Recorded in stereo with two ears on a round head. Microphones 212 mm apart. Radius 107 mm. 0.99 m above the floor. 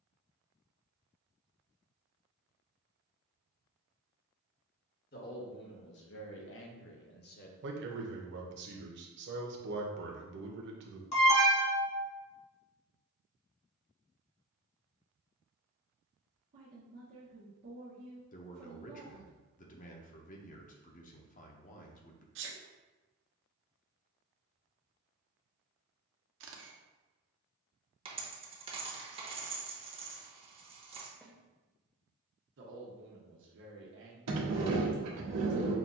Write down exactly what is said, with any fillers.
Like everything about the Cedars, Silas Blackburn had delivered it to the There were no rich men. The demand for vineyards producing fine wines would be The old woman was very angry and said,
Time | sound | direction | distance
5.1 | a man speaking | 45° left (ahead or behind) | 1.4 m
7.6 | a man speaking | 50° right (ahead or behind) | 0.8 m
11.1 | an alarm | 55° left (ahead or behind) | 1.1 m
16.5 | a woman speaking | 35° right (ahead or behind) | 1.1 m
18.3 | a man speaking | 35° left (ahead or behind) | 0.6 m
22.4 | a sneeze | 55° right (ahead or behind) | 0.7 m
26.4 | a camera shutter | 55° right (ahead or behind) | 0.8 m
28.1 | a dropped coin | 25° right (ahead or behind) | 0.9 m
31.2 | a snare drum | centre (ahead or behind) | 0.7 m
32.6 | a man speaking | 55° right (ahead or behind) | 1.1 m
34.3 | a sliding door | 75° right (ahead or behind) | 1.1 m